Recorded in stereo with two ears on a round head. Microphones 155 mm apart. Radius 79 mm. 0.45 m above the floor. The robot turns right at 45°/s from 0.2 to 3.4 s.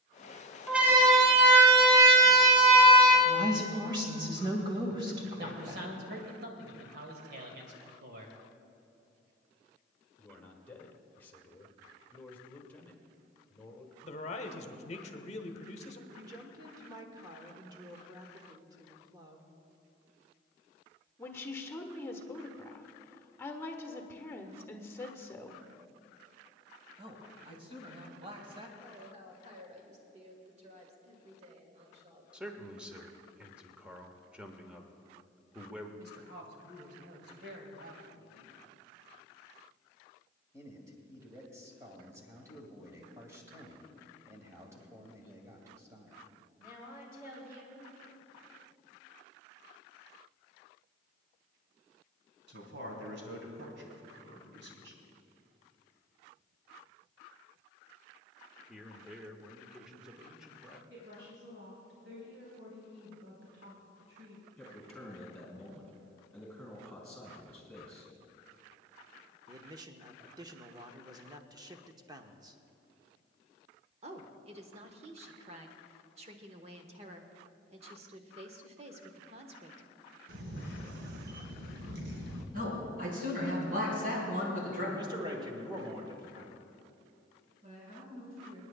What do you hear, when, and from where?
0.7 s a siren: 5° right (ahead or behind), 3 m; by 3.1 s 45° right (ahead or behind), 4 m
3.2 s a woman speaking: 30° right (ahead or behind), 2.5 m; by 5.9 s 25° right (ahead or behind), 2.5 m
5.4 s a man speaking: 60° right (ahead or behind), 2 m
10.2 s a man speaking: 10° left (ahead or behind), 1.6 m
14.0 s a man speaking: 40° left (ahead or behind), 1.1 m
16.1 s a woman speaking: 20° right (ahead or behind), 1.5 m
21.2 s a woman speaking: 15° left (ahead or behind), 1.2 m
27.0 s a man speaking: 30° right (ahead or behind), 2 m
28.8 s a woman speaking: 40° right (ahead or behind), 2.0 m
32.3 s a man speaking: 5° right (ahead or behind), 1.1 m
36.0 s a woman speaking: 65° right (ahead or behind), 2 m
40.5 s a man speaking: 15° right (ahead or behind), 2.0 m
46.6 s a woman speaking: 15° right (ahead or behind), 2.5 m
52.5 s a man speaking: 70° right (ahead or behind), 3 m
58.7 s a man speaking: 5° right (ahead or behind), 1.2 m
60.9 s a woman speaking: 70° right (ahead or behind), 3.5 m
64.6 s a man speaking: 5° left (ahead or behind), 4.5 m
69.5 s a man speaking: 20° right (ahead or behind), 0.8 m
74.0 s a woman speaking: 35° right (ahead or behind), 1.1 m
80.3 s a camera shutter: 65° right (ahead or behind), 2 m
82.5 s a man speaking: 50° right (ahead or behind), 4.5 m
85.0 s a man speaking: 25° right (ahead or behind), 2 m
87.6 s a woman speaking: 45° right (ahead or behind), 5.5 m